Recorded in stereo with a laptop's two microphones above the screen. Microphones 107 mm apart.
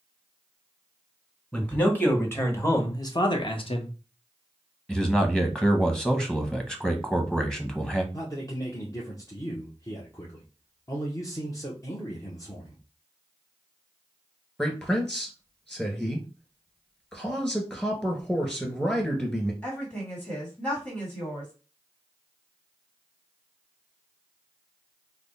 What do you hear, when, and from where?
1.5 s a man speaking: 15° left (ahead or behind), 1.6 m; by 3.9 s 65° left (ahead or behind), 0.8 m
4.9 s a man speaking: 5° left (ahead or behind), 1.0 m
8.1 s a man speaking: 30° left (ahead or behind), 0.9 m
14.6 s a man speaking: 10° left (ahead or behind), 1.7 m
19.6 s a woman speaking: 10° left (ahead or behind), 1.7 m